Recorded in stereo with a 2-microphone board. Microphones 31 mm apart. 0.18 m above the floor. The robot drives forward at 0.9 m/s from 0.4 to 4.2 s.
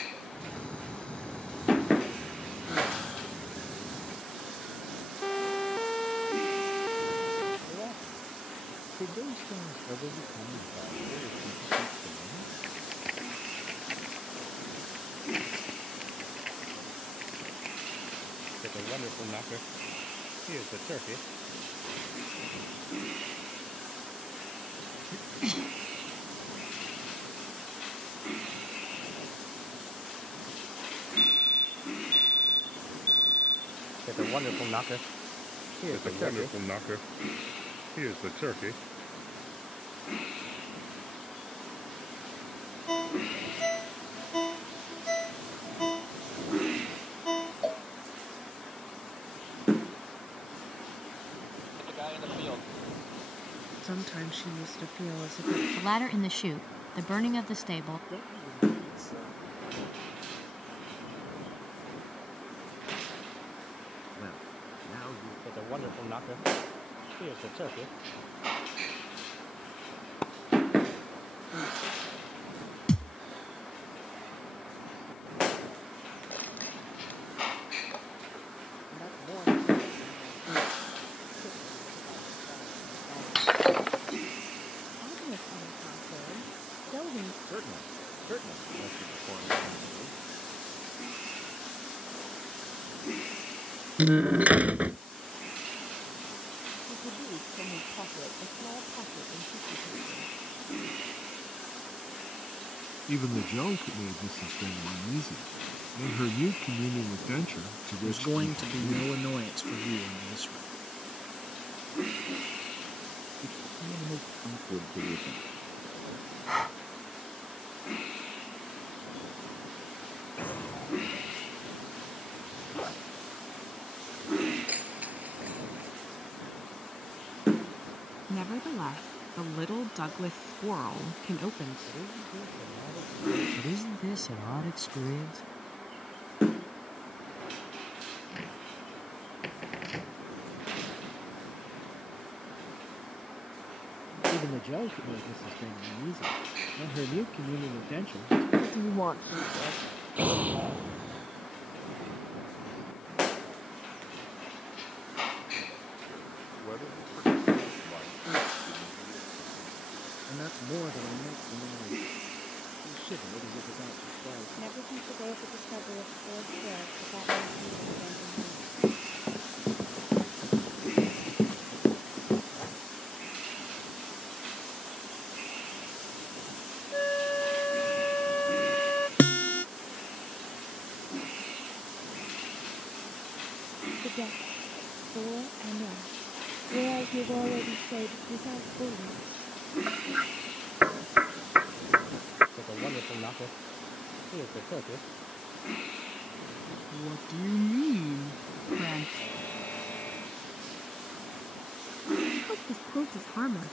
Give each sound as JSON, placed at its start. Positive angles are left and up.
{"t": 5.2, "sound": "a siren", "side_deg": 10}
{"t": 7.7, "sound": "a man speaking", "side_deg": -55}
{"t": 12.6, "sound": "a rattle", "side_deg": -15}
{"t": 18.6, "sound": "a man speaking", "side_deg": -60}
{"t": 25.1, "sound": "a sneeze", "side_deg": -25}
{"t": 31.2, "sound": "a fire alarm", "side_deg": 75}
{"t": 34.1, "sound": "a man speaking", "side_deg": -80}
{"t": 35.9, "sound": "a man speaking", "side_deg": -50}
{"t": 42.9, "sound": "a ringtone", "side_deg": 15}
{"t": 47.6, "sound": "a cowbell", "side_deg": -15}
{"t": 51.8, "sound": "a man speaking", "side_deg": -30}
{"t": 53.8, "sound": "a woman speaking", "side_deg": -5}
{"t": 55.8, "sound": "a woman speaking", "side_deg": 15}
{"t": 58.1, "sound": "a man speaking", "side_deg": -10}
{"t": 64.2, "sound": "a man speaking", "side_deg": 35}
{"t": 65.5, "sound": "a man speaking", "side_deg": -30}
{"t": 70.2, "sound": "a splash", "side_deg": 25}
{"t": 72.9, "sound": "a thud", "side_deg": 30}
{"t": 76.3, "sound": "crushing", "side_deg": 65}
{"t": 78.9, "sound": "a man speaking", "side_deg": 55}
{"t": 83.3, "sound": "breaking glass", "side_deg": 5}
{"t": 85.0, "sound": "a woman speaking", "side_deg": -70}
{"t": 87.5, "sound": "a man speaking", "side_deg": -70}
{"t": 94.0, "sound": "a door slam", "side_deg": -50}
{"t": 96.9, "sound": "a woman speaking", "side_deg": 75}
{"t": 103.1, "sound": "a man speaking", "side_deg": 25}
{"t": 108.0, "sound": "a man speaking", "side_deg": -5}
{"t": 113.4, "sound": "a man speaking", "side_deg": -75}
{"t": 116.5, "sound": "breathing", "side_deg": 5}
{"t": 120.3, "sound": "an explosion", "side_deg": 75}
{"t": 122.3, "sound": "a zipper", "side_deg": 30}
{"t": 124.7, "sound": "keys jangling", "side_deg": -60}
{"t": 128.3, "sound": "a woman speaking", "side_deg": 0}
{"t": 131.9, "sound": "a man speaking", "side_deg": 60}
{"t": 133.6, "sound": "a man speaking", "side_deg": 10}
{"t": 138.3, "sound": "a cupboard door", "side_deg": 0}
{"t": 144.3, "sound": "a man speaking", "side_deg": 25}
{"t": 148.6, "sound": "a woman speaking", "side_deg": 60}
{"t": 150.2, "sound": "an explosion", "side_deg": -55}
{"t": 156.6, "sound": "a man speaking", "side_deg": 85}
{"t": 160.3, "sound": "a man speaking", "side_deg": -35}
{"t": 164.6, "sound": "a woman speaking", "side_deg": -35}
{"t": 168.4, "sound": "running footsteps", "side_deg": -15}
{"t": 172.5, "sound": "a microwave", "side_deg": 80}
{"t": 176.9, "sound": "a flute", "side_deg": 45}
{"t": 179.2, "sound": "a guitar", "side_deg": 65}
{"t": 184.0, "sound": "a woman speaking", "side_deg": -60}
{"t": 189.9, "sound": "hammering", "side_deg": -45}
{"t": 192.6, "sound": "a man speaking", "side_deg": 75}
{"t": 196.9, "sound": "a woman speaking", "side_deg": -15}
{"t": 199.2, "sound": "a buzzer", "side_deg": 75}
{"t": 202.3, "sound": "a woman speaking", "side_deg": 30}